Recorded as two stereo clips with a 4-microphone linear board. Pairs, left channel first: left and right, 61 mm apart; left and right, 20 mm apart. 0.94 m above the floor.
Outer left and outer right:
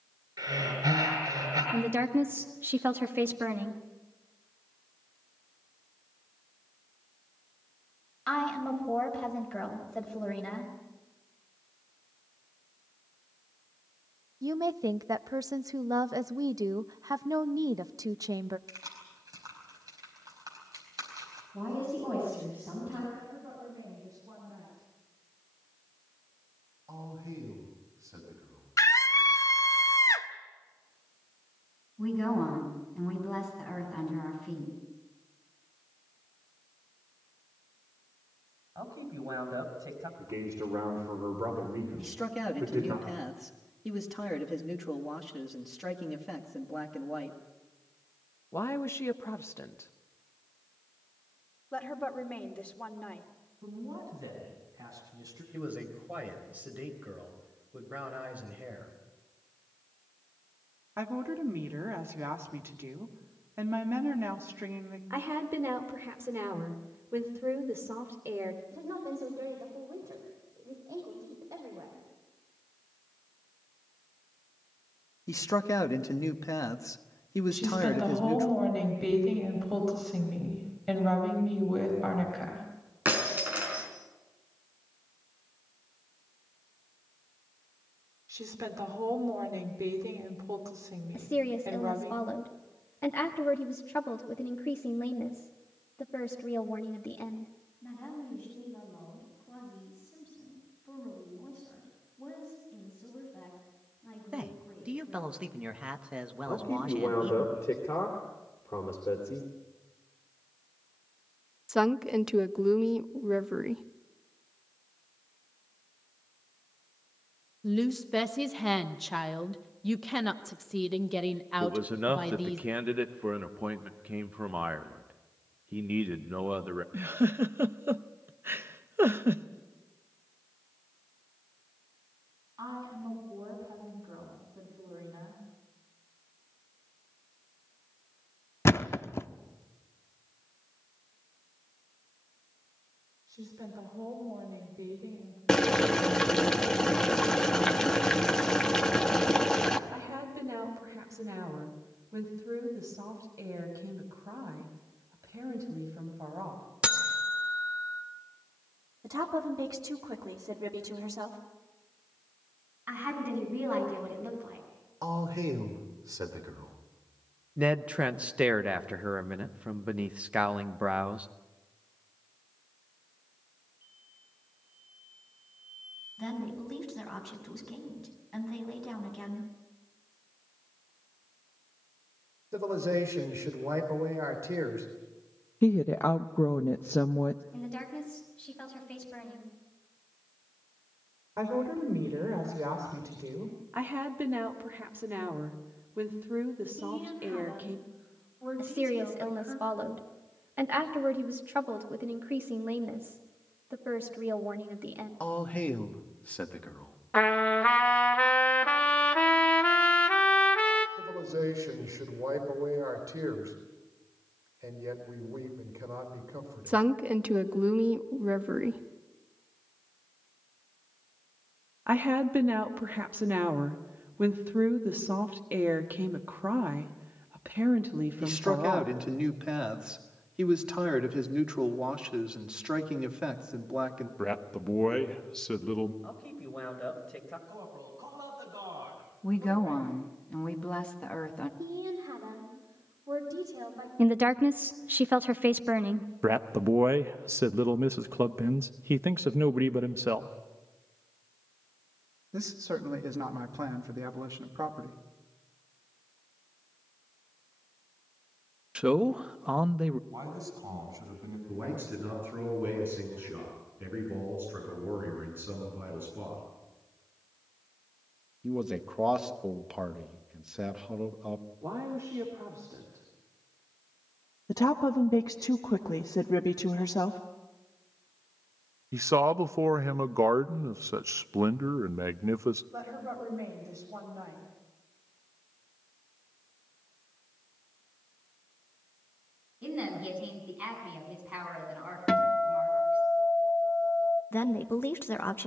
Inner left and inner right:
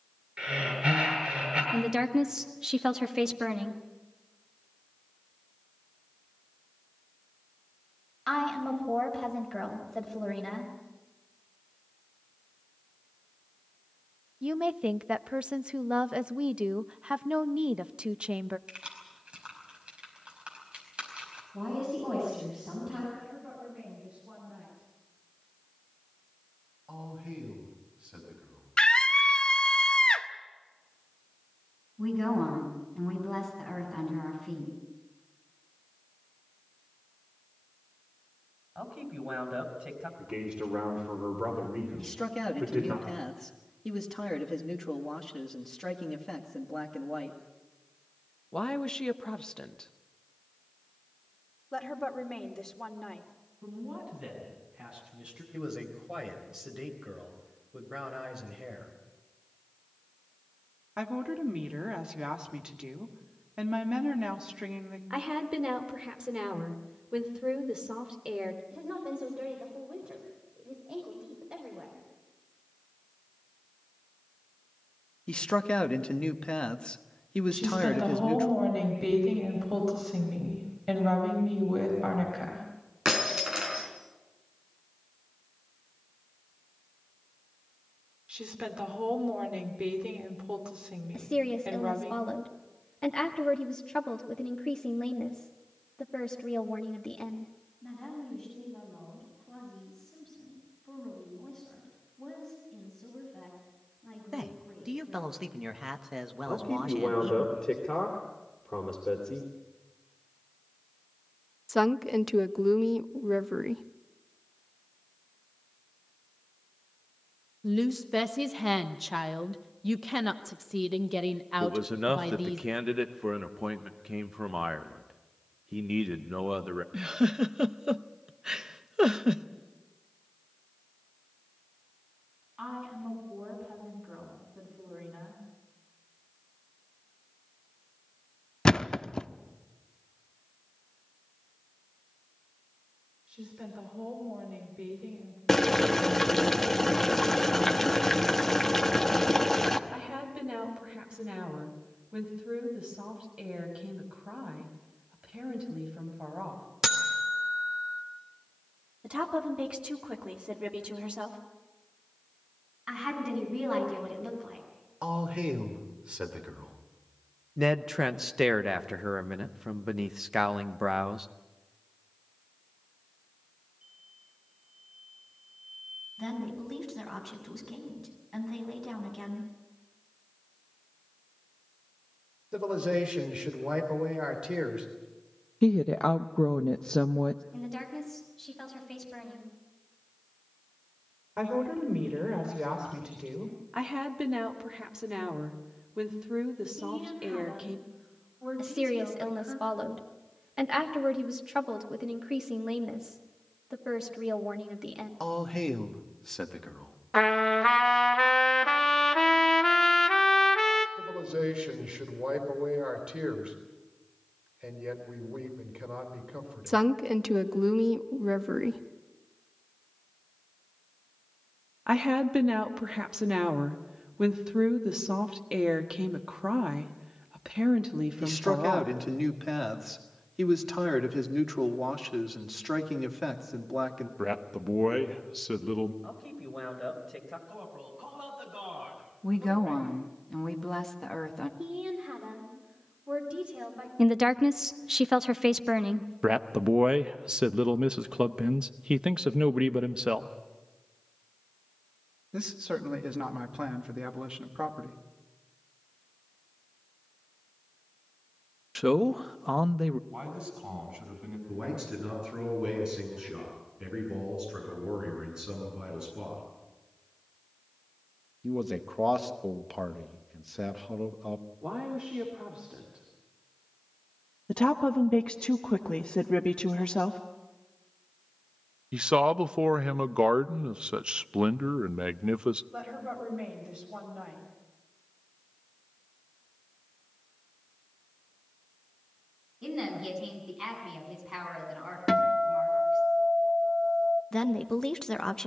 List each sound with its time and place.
0.4 s breathing: 85° right, 7 m
1.7 s a woman speaking: 35° right (ahead or behind), 1.6 m
8.3 s a woman speaking: 10° left (ahead or behind), 5 m
14.4 s a woman speaking: 70° right (ahead or behind), 0.5 m
18.7 s keys jangling: 80° right, 4.5 m
21.5 s a woman speaking: 30° right (ahead or behind), 7.5 m
23.1 s a woman speaking: 70° right (ahead or behind), 9.5 m
26.9 s a man speaking: 60° right (ahead or behind), 7.5 m
28.8 s a scream: 55° left (ahead or behind), 0.9 m
32.0 s a woman speaking: centre (ahead or behind), 7 m
38.8 s a man speaking: 75° right (ahead or behind), 5.5 m
40.2 s a man speaking: 80° right, 3.5 m
42.0 s a man speaking: centre (ahead or behind), 2.0 m
48.5 s a woman speaking: 45° left (ahead or behind), 1.0 m
51.7 s a woman speaking: 20° left (ahead or behind), 2 m
53.6 s a man speaking: 75° right (ahead or behind), 8.5 m
55.5 s a man speaking: 25° right (ahead or behind), 4 m
61.0 s a woman speaking: 40° right (ahead or behind), 2 m
65.1 s a woman speaking: 40° right (ahead or behind), 2.5 m
68.7 s a woman speaking: 85° right, 4 m
75.3 s a man speaking: 60° left (ahead or behind), 0.9 m
77.5 s a woman speaking: centre (ahead or behind), 4 m
83.0 s breaking glass: 25° right (ahead or behind), 5 m
88.3 s a woman speaking: 60° right (ahead or behind), 3 m
91.1 s a woman speaking: 40° left (ahead or behind), 1.3 m
97.8 s a woman speaking: 10° left (ahead or behind), 6.5 m
104.3 s a man speaking: 20° right (ahead or behind), 1.3 m
106.5 s a man speaking: 40° left (ahead or behind), 3 m
111.7 s a woman speaking: 5° right (ahead or behind), 0.5 m
117.6 s a woman speaking: centre (ahead or behind), 0.8 m
121.6 s a man speaking: 25° right (ahead or behind), 0.8 m
126.9 s a giggle: 40° right (ahead or behind), 0.5 m
132.6 s a woman speaking: 85° right, 10 m
138.7 s a thud: 45° left (ahead or behind), 0.5 m
143.3 s a woman speaking: 75° right (ahead or behind), 4 m
145.5 s boiling: 10° left (ahead or behind), 1.0 m
149.9 s a woman speaking: 60° right (ahead or behind), 5 m
156.8 s a buzzer: 20° right (ahead or behind), 3 m
159.0 s a woman speaking: 70° right (ahead or behind), 3 m
162.9 s a woman speaking: 35° right (ahead or behind), 7.5 m
165.0 s a man speaking: 75° right (ahead or behind), 3 m
167.6 s a man speaking: 20° right (ahead or behind), 0.8 m
173.8 s an explosion: 40° right (ahead or behind), 7.5 m
176.2 s a woman speaking: 5° left (ahead or behind), 5.5 m
182.5 s a man speaking: 50° right (ahead or behind), 3.5 m
185.6 s a woman speaking: 35° left (ahead or behind), 0.5 m
187.5 s a woman speaking: 15° left (ahead or behind), 5.5 m
191.4 s a woman speaking: 60° right (ahead or behind), 3.5 m
193.7 s a woman speaking: 35° right (ahead or behind), 2 m
196.8 s a woman speaking: 5° right (ahead or behind), 6 m
198.6 s a woman speaking: 35° right (ahead or behind), 2 m
205.2 s a man speaking: 25° left (ahead or behind), 1.6 m
207.1 s a trumpet: 20° left (ahead or behind), 1.0 m
211.0 s a man speaking: 60° right (ahead or behind), 4 m
216.7 s a woman speaking: 25° right (ahead or behind), 1.1 m
221.9 s a woman speaking: 35° right (ahead or behind), 1.4 m
228.2 s a man speaking: 15° right (ahead or behind), 2 m
234.2 s a man speaking: 10° left (ahead or behind), 1.3 m
236.0 s a man speaking: 15° left (ahead or behind), 4 m
237.5 s a man speaking: 70° right (ahead or behind), 7 m
239.2 s a woman speaking: 20° left (ahead or behind), 1.4 m
241.6 s a woman speaking: 75° right (ahead or behind), 3.5 m
244.0 s a woman speaking: 30° right (ahead or behind), 0.8 m
246.2 s a man speaking: 45° right (ahead or behind), 0.6 m
252.3 s a man speaking: 60° right (ahead or behind), 1.8 m
258.8 s a man speaking: 15° right (ahead or behind), 0.6 m
260.1 s a man speaking: 80° right, 7 m
261.5 s a man speaking: 35° right (ahead or behind), 9 m
268.4 s a man speaking: 10° right (ahead or behind), 1.0 m
271.6 s a woman speaking: 55° right (ahead or behind), 3 m
274.5 s a woman speaking: 65° left (ahead or behind), 0.9 m
278.9 s a man speaking: 50° right (ahead or behind), 0.5 m
282.7 s a woman speaking: 55° right (ahead or behind), 6.5 m
289.6 s a woman speaking: 25° right (ahead or behind), 7.5 m
292.1 s a guitar: 10° left (ahead or behind), 1.5 m
294.3 s a woman speaking: 35° left (ahead or behind), 0.9 m